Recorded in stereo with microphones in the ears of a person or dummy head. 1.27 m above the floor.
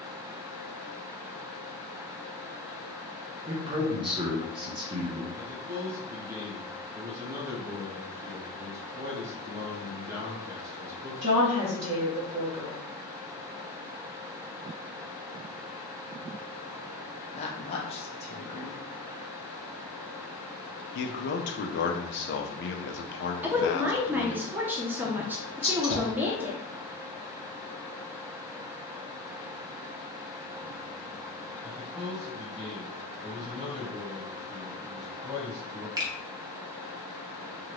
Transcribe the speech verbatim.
Beg pardon, sir, said Stephen. At the close of the game, there was another boy on the field who was quite as glum and downcast as Hooker. John hesitated before going. Not much, said Terry. He had grown to regard himself merely as a part of the vast. I wouldn't mind my misfortune so much if they were romantic. At the close of the game, there was another boy on the field who was quite as glum.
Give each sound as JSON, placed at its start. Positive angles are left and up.
{"t": 3.5, "sound": "a man speaking", "side_deg": -35, "distance_m": 0.9}
{"t": 5.4, "sound": "a man speaking", "side_deg": -10, "distance_m": 0.7}
{"t": 11.2, "sound": "a woman speaking", "side_deg": -25, "distance_m": 0.6}
{"t": 17.3, "sound": "a woman speaking", "side_deg": 30, "distance_m": 0.7}
{"t": 20.9, "sound": "a man speaking", "side_deg": 50, "distance_m": 0.6}
{"t": 23.4, "sound": "a woman speaking", "side_deg": 0, "distance_m": 0.6}
{"t": 25.6, "sound": "a gunshot", "side_deg": 30, "distance_m": 1.5}
{"t": 31.6, "sound": "a man speaking", "side_deg": -40, "distance_m": 1.8}
{"t": 36.0, "sound": "a finger snap", "side_deg": -15, "distance_m": 0.6}